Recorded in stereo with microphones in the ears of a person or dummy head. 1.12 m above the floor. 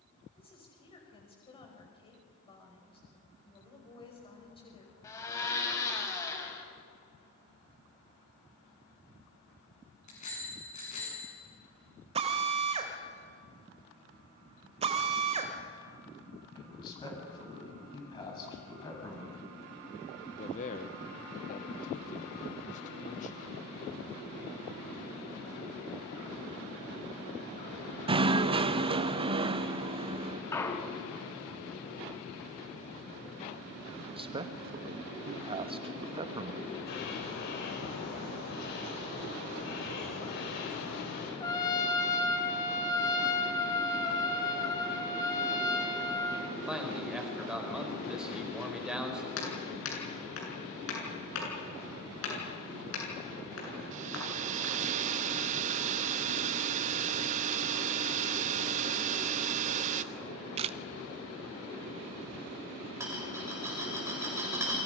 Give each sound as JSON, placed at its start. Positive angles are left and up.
{"t": 0.3, "sound": "a woman speaking", "side_deg": 30, "distance_m": 6.0}
{"t": 5.0, "sound": "a blender", "side_deg": 15, "distance_m": 4.0}
{"t": 10.1, "sound": "a bicycle bell", "side_deg": 40, "distance_m": 8.0}
{"t": 12.2, "sound": "a drill", "side_deg": -35, "distance_m": 2.0}
{"t": 16.6, "sound": "a man speaking", "side_deg": 20, "distance_m": 7.5}
{"t": 20.4, "sound": "a man speaking", "side_deg": 40, "distance_m": 0.8}
{"t": 28.1, "sound": "knocking", "side_deg": -25, "distance_m": 0.8}
{"t": 30.5, "sound": "a clunk", "side_deg": 15, "distance_m": 1.7}
{"t": 33.9, "sound": "a man speaking", "side_deg": -20, "distance_m": 1.6}
{"t": 36.9, "sound": "a bird", "side_deg": 60, "distance_m": 5.0}
{"t": 41.4, "sound": "a trumpet", "side_deg": 15, "distance_m": 1.9}
{"t": 46.7, "sound": "a man speaking", "side_deg": 0, "distance_m": 4.0}
{"t": 49.4, "sound": "hammering", "side_deg": 75, "distance_m": 8.0}
{"t": 53.9, "sound": "a hair dryer", "side_deg": -40, "distance_m": 1.0}
{"t": 60.1, "sound": "a camera shutter", "side_deg": -30, "distance_m": 0.7}
{"t": 63.0, "sound": "a rattle", "side_deg": -10, "distance_m": 6.5}